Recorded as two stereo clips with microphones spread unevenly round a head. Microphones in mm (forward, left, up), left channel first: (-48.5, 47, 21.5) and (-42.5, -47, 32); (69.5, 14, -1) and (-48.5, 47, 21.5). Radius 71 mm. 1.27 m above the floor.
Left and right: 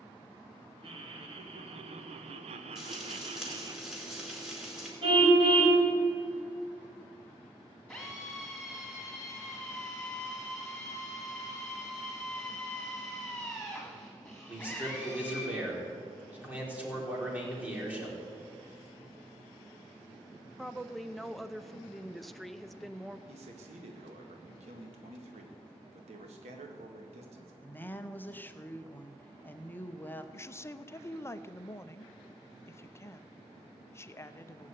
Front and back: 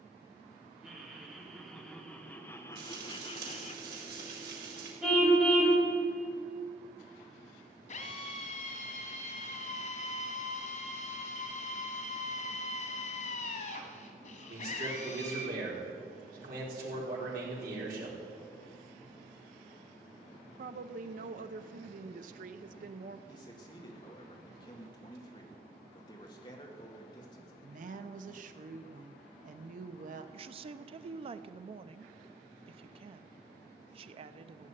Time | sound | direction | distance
0.8 | laughter | 110° right | 2 m
2.8 | frying | 170° right | 4.5 m
5.0 | a car horn | 115° right | 3.5 m
7.9 | a drill | 5° left | 1.7 m
14.5 | a man speaking | 160° right | 4 m
20.6 | a woman speaking | straight behind | 0.7 m
23.3 | a man speaking | 75° right | 1.8 m
27.6 | a woman speaking | 155° left | 0.8 m
30.3 | a woman speaking | 130° left | 0.7 m